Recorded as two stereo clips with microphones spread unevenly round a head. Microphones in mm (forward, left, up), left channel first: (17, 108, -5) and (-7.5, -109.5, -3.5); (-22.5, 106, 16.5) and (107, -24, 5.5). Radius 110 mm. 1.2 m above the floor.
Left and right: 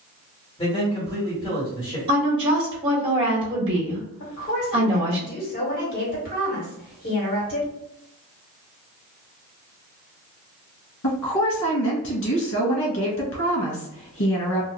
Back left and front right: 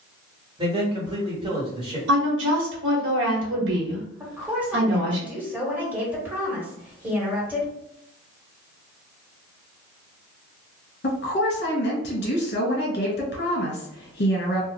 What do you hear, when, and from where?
0.6 s a man speaking: 20° left, 1.5 m
2.1 s a woman speaking: 25° right, 1.2 m
4.2 s a woman speaking: 35° left, 1.7 m
11.0 s a woman speaking: 105° left, 1.4 m